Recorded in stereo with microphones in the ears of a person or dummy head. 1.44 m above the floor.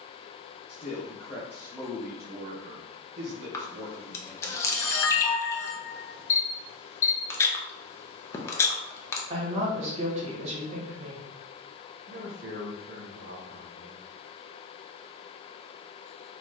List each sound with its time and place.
0.7 s a man speaking: 40° left (ahead or behind), 0.9 m; by 4.5 s 85° right, 1.3 m
3.5 s a camera shutter: 20° left (ahead or behind), 0.6 m
9.3 s a woman speaking: 40° right (ahead or behind), 1.1 m
12.1 s a man speaking: 65° right (ahead or behind), 1.1 m